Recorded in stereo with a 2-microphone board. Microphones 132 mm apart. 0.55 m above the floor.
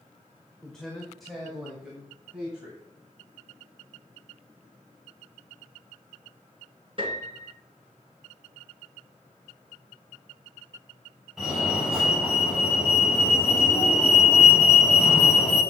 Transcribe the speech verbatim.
Lieutenant Tad Lincoln, Patriot.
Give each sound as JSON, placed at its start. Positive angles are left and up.
{"t": 0.6, "sound": "a man speaking", "side_deg": 5, "distance_m": 1.5}
{"t": 7.0, "sound": "a piano", "side_deg": -40, "distance_m": 2.0}
{"t": 11.4, "sound": "a fire alarm", "side_deg": 0, "distance_m": 4.5}